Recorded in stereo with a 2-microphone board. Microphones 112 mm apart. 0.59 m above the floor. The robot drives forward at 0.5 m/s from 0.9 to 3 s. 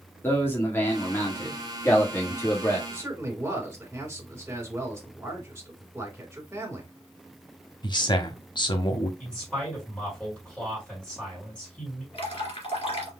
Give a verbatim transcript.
Those in the van were mounted, galloping to abreast. It certainly was the handsomest as well as the largest of the Flycatcher family. He sat somewhat weak. In spite of muffled cloth and silence, he knew...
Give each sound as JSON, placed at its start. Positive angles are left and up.
{"t": 0.2, "sound": "a man speaking", "side_deg": 20, "distance_m": 1.4}
{"t": 2.9, "sound": "a man speaking", "side_deg": -20, "distance_m": 3.0}
{"t": 7.8, "sound": "a man speaking", "side_deg": 40, "distance_m": 0.9}
{"t": 9.2, "sound": "a man speaking", "side_deg": 10, "distance_m": 3.5}
{"t": 12.1, "sound": "dripping", "side_deg": 55, "distance_m": 2.0}